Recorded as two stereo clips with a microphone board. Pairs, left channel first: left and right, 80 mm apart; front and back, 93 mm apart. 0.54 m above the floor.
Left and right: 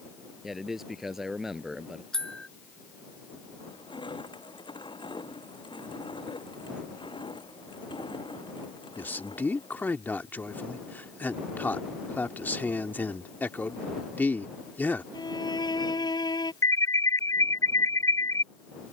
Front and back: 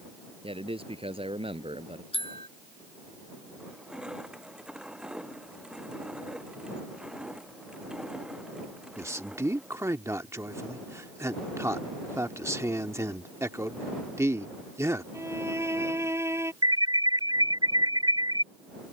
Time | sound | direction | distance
0.4 | a man speaking | 175° right | ?
2.1 | a bell | 5° left | ?
3.6 | crushing | 95° left | ?
9.0 | a man speaking | 145° left | ?
15.1 | a violin | 120° left | ?
16.6 | an alarm | 140° left | ?